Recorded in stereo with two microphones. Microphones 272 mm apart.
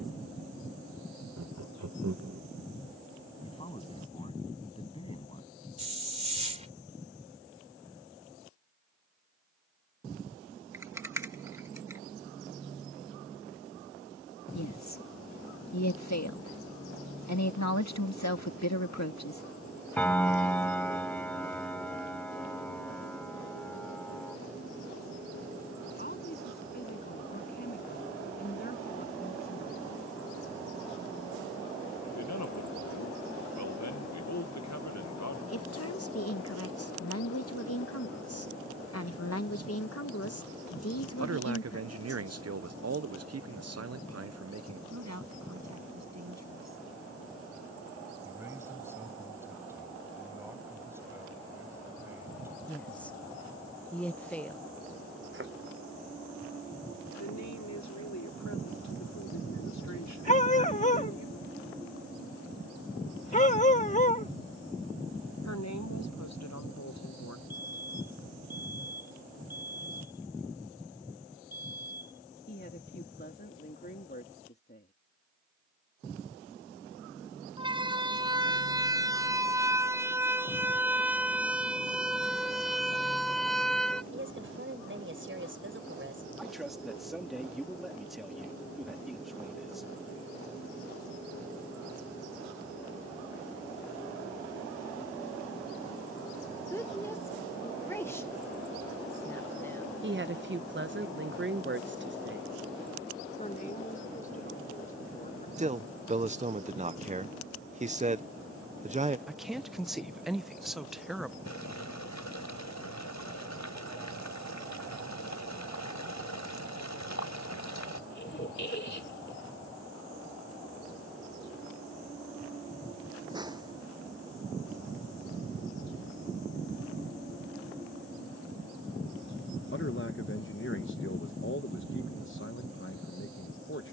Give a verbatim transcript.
Yes, he had failed, and he acknowledged to himself with bitter reproaches. If terms be incorrect, language will be incongruous, and if language be incongruous, deeds will be incorrect. Utter lack of engineering skill was all that was keeping the Silent Pine from making it. No doubt the contact was dangerous. He raised himself on top and knocked with his belt. Yes, he had failed. The name is really a present to the food administration. Her name was posted on the bulletin board. He had a few pleasant, lingering words to say. He has confronted many a serious physical risk. I trust that someday you will let me tell you who that Englishwoman is. Goodness gracious! Snapped Sam. He had a few pleasant, lingering words to say. Her name was posted on the bulletin board. Still, Belostoma did not care. He said, "The giant, I can't conceive anything so terrible." Utter lack of engineering skill was all that was keeping the Silent Pine from making a fortune.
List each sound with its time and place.
1.4 s laughter: 75° right (ahead or behind); by 2.4 s 70° right (ahead or behind)
3.4 s a man speaking: 20° left (ahead or behind)
5.8 s a hiss: 25° right (ahead or behind)
10.7 s a rattle: 10° right (ahead or behind)
14.6 s a woman speaking: 75° left (ahead or behind)
20.0 s a piano: 5° left (ahead or behind)
26.0 s a woman speaking: 35° left (ahead or behind)
32.0 s a man speaking: 80° left
35.5 s a woman speaking: 60° left (ahead or behind)
41.2 s a man speaking: 65° right (ahead or behind)
44.9 s a woman speaking: 75° right (ahead or behind)
48.2 s a man speaking: 10° right (ahead or behind)
52.7 s a woman speaking: 5° left (ahead or behind)
55.3 s a thud: 45° right (ahead or behind)
57.2 s a woman speaking: 80° left
60.3 s a dog barking: 25° left (ahead or behind)
65.5 s a woman speaking: 75° left (ahead or behind)
67.5 s a fire alarm: 30° right (ahead or behind)
72.5 s a woman speaking: 40° left (ahead or behind)
77.6 s a siren: 20° right (ahead or behind); by 84.0 s centre (ahead or behind)
84.1 s a woman speaking: 45° right (ahead or behind)
86.4 s a man speaking: centre (ahead or behind)
96.7 s a woman speaking: 10° left (ahead or behind)
100.0 s a woman speaking: 45° right (ahead or behind)
103.4 s a woman speaking: 30° left (ahead or behind)
105.6 s a man speaking: 25° right (ahead or behind)
109.3 s a woman speaking: centre (ahead or behind)
111.5 s boiling: 80° left
118.1 s a squeak: 40° left (ahead or behind)
123.3 s a snare drum: 15° right (ahead or behind)
129.7 s a man speaking: 45° left (ahead or behind)